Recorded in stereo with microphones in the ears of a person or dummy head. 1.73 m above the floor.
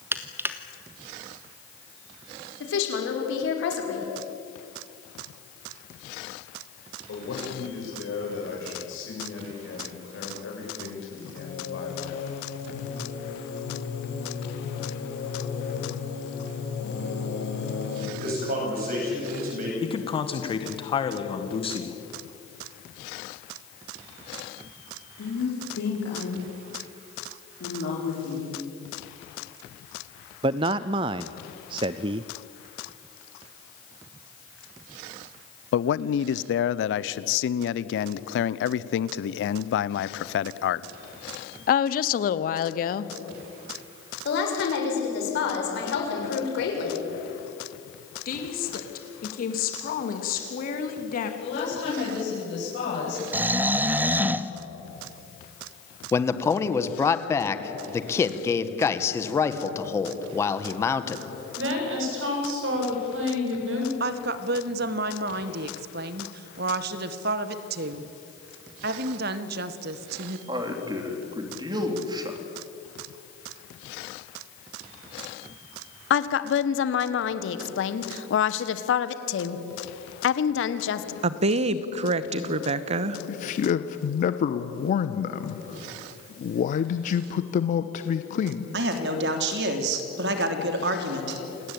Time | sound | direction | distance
0.1 | crushing | 15° right (ahead or behind) | 1.6 m
2.6 | a woman speaking | 80° left | 4.5 m
7.1 | a man speaking | 80° left | 8.5 m
11.2 | singing | 70° left (ahead or behind) | 4 m
18.2 | a man speaking | 55° right (ahead or behind) | 9 m
19.8 | a man speaking | 30° left (ahead or behind) | 1.6 m
25.2 | a woman speaking | 70° left (ahead or behind) | 4.5 m
30.4 | a man speaking | 30° right (ahead or behind) | 0.5 m
35.7 | a man speaking | 80° left | 0.9 m
41.7 | a woman speaking | 55° left (ahead or behind) | 1.0 m
44.2 | a woman speaking | 75° left (ahead or behind) | 6.5 m
48.2 | a woman speaking | 55° left (ahead or behind) | 3 m
51.4 | a woman speaking | 65° left (ahead or behind) | 10 m
53.3 | snoring | 10° right (ahead or behind) | 0.7 m
56.1 | a man speaking | 15° left (ahead or behind) | 1.5 m
61.5 | a woman speaking | 80° right | 8 m
64.0 | a woman speaking | 60° right (ahead or behind) | 1.6 m
70.5 | a man speaking | 20° right (ahead or behind) | 3.5 m
76.1 | a woman speaking | 80° left | 1.6 m
81.2 | a woman speaking | 40° right (ahead or behind) | 1.1 m
83.3 | a man speaking | 50° left (ahead or behind) | 1.0 m
88.7 | a man speaking | 70° right (ahead or behind) | 3 m